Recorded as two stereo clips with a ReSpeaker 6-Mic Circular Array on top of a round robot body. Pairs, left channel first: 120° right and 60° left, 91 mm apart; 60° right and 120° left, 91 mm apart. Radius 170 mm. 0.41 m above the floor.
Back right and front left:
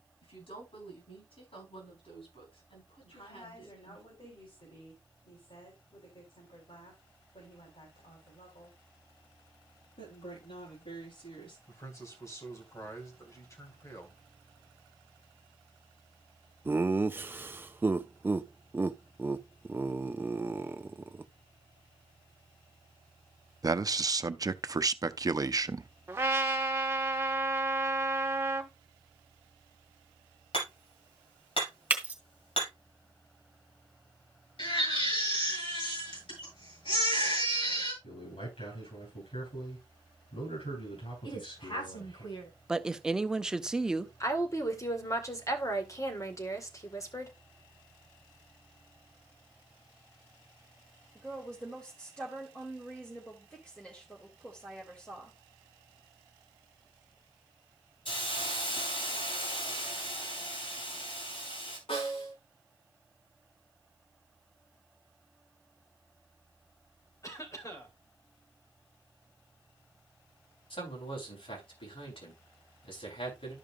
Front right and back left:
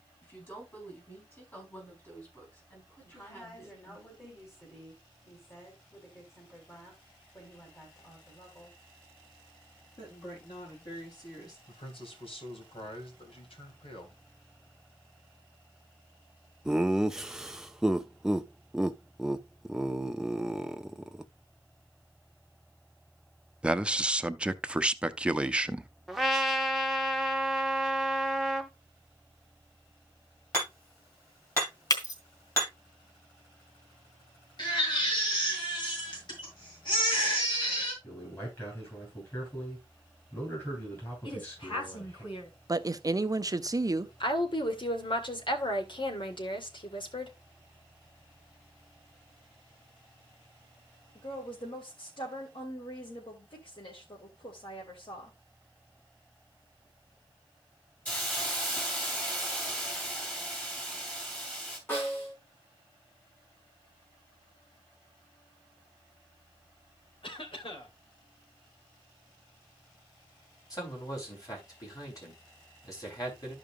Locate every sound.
0.2 s a woman speaking: 125° right, 6 m
3.0 s a woman speaking: 125° right, 4.5 m
10.0 s a woman speaking: 105° right, 8.5 m
11.7 s a man speaking: 65° right, 3.5 m
16.6 s laughter: 40° left, 0.9 m
23.6 s a man speaking: 45° left, 0.9 m
26.1 s a trumpet: 30° left, 1.5 m
30.5 s hammering: 120° right, 9 m
31.9 s breaking glass: 15° right, 3 m
34.6 s a baby crying: 100° right, 6 m
38.0 s a man speaking: 120° right, 9 m
41.2 s a woman speaking: 90° right, 4.5 m
42.7 s a woman speaking: 140° left, 1.0 m
44.2 s a woman speaking: 70° right, 2.5 m
51.1 s a woman speaking: 45° right, 3 m
58.0 s a hiss: 135° right, 3.5 m
61.9 s a snare drum: 125° right, 9.5 m
67.2 s a cough: 70° right, 3 m
70.7 s a man speaking: 110° right, 5 m